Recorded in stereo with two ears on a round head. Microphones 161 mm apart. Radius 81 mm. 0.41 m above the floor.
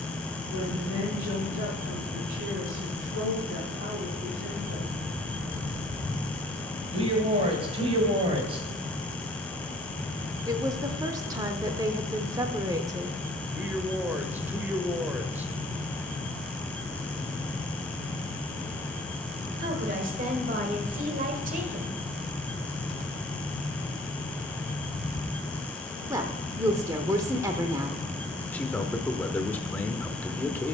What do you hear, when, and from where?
0.5 s a woman speaking: 55° right (ahead or behind), 2.5 m
6.9 s a man speaking: 30° right (ahead or behind), 2 m
10.5 s a woman speaking: 20° right (ahead or behind), 0.8 m
13.5 s a man speaking: 10° right (ahead or behind), 1.1 m
19.6 s a woman speaking: 45° right (ahead or behind), 1.7 m
26.1 s a woman speaking: 20° right (ahead or behind), 0.7 m
28.5 s a man speaking: 10° left (ahead or behind), 0.8 m